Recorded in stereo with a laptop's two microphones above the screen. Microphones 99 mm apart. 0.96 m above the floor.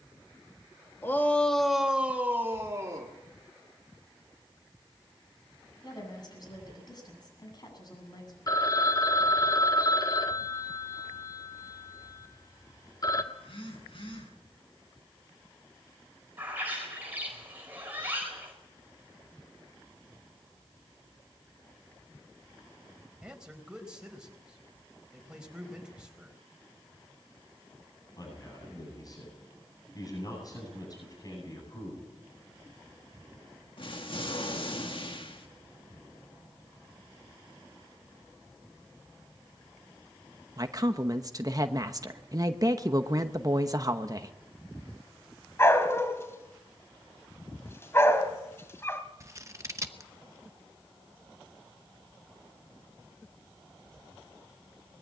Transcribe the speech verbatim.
Oh! Another nurse was heard at a distance and kept us on notice. Ants are good citizens. They place group interests first. I have heard he said, these are not sentiments which can be approved. My compliments to the headmaster, and I beg he will grant the boys a holiday.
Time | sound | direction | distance
1.0 | a shout | 25° left (ahead or behind) | 1.9 m
5.8 | a woman speaking | 40° left (ahead or behind) | 8.5 m
8.5 | a phone ringing | 40° left (ahead or behind) | 1.6 m
13.3 | a phone buzzing | 60° left (ahead or behind) | 8 m
16.4 | a bird | 20° right (ahead or behind) | 4 m
23.2 | a man speaking | 10° right (ahead or behind) | 4.5 m
28.2 | a man speaking | 40° left (ahead or behind) | 8.5 m
33.8 | an explosion | 55° left (ahead or behind) | 1.5 m
40.6 | a woman speaking | 35° right (ahead or behind) | 0.9 m
45.6 | a dog barking | 25° left (ahead or behind) | 1.8 m
49.2 | scissors | 30° right (ahead or behind) | 0.9 m